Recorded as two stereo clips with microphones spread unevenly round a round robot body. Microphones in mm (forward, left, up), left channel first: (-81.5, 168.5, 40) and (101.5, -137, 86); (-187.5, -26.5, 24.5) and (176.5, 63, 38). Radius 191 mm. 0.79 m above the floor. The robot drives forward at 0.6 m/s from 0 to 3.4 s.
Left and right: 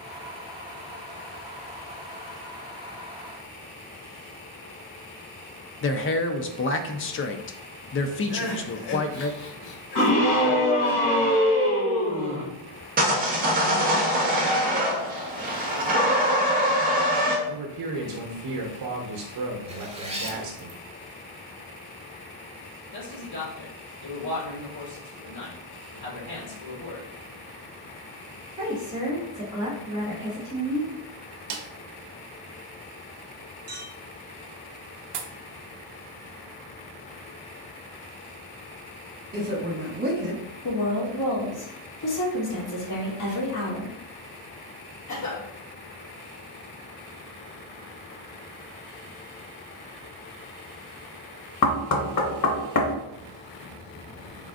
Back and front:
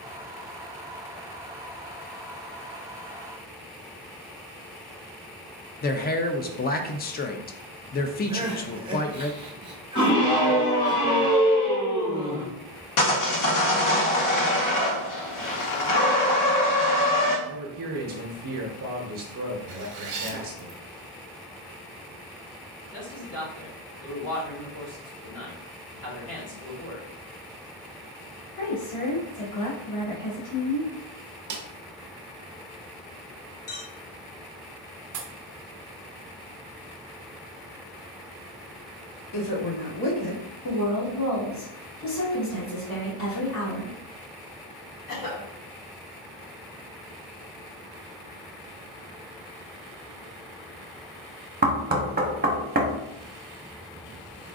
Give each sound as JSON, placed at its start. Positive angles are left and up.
{"t": 5.8, "sound": "a man speaking", "azimuth_deg": 140, "distance_m": 0.5}
{"t": 8.3, "sound": "crying", "azimuth_deg": 90, "distance_m": 0.9}
{"t": 9.9, "sound": "a scream", "azimuth_deg": 115, "distance_m": 1.8}
{"t": 13.0, "sound": "sawing", "azimuth_deg": -130, "distance_m": 1.0}
{"t": 17.5, "sound": "a man speaking", "azimuth_deg": -35, "distance_m": 0.7}
{"t": 19.7, "sound": "a zipper", "azimuth_deg": 10, "distance_m": 0.9}
{"t": 22.9, "sound": "a man speaking", "azimuth_deg": 140, "distance_m": 2.5}
{"t": 28.6, "sound": "a woman speaking", "azimuth_deg": -140, "distance_m": 1.4}
{"t": 31.5, "sound": "a snare drum", "azimuth_deg": -35, "distance_m": 0.5}
{"t": 33.7, "sound": "a clink", "azimuth_deg": -130, "distance_m": 1.5}
{"t": 35.1, "sound": "a pop", "azimuth_deg": -40, "distance_m": 0.5}
{"t": 39.3, "sound": "a woman speaking", "azimuth_deg": -130, "distance_m": 1.6}
{"t": 40.6, "sound": "a woman speaking", "azimuth_deg": 150, "distance_m": 2.0}
{"t": 45.1, "sound": "a cough", "azimuth_deg": 160, "distance_m": 2.0}
{"t": 51.6, "sound": "knocking", "azimuth_deg": 80, "distance_m": 0.8}